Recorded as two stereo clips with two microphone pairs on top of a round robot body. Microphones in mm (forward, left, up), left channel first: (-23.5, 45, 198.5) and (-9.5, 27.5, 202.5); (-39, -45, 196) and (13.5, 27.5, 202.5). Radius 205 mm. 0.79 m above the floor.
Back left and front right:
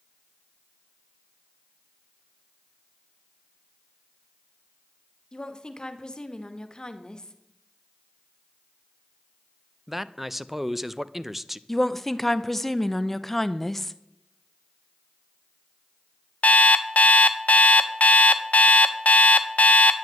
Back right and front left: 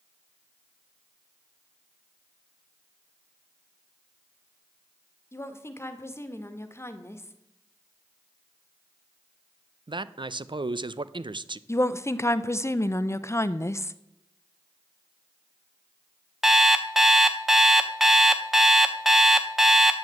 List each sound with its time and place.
5.3 s a woman speaking: 175° left, 1.5 m
9.9 s a man speaking: 40° left, 0.8 m
11.7 s a woman speaking: 170° right, 0.9 m
16.4 s an alarm clock: 140° left, 0.7 m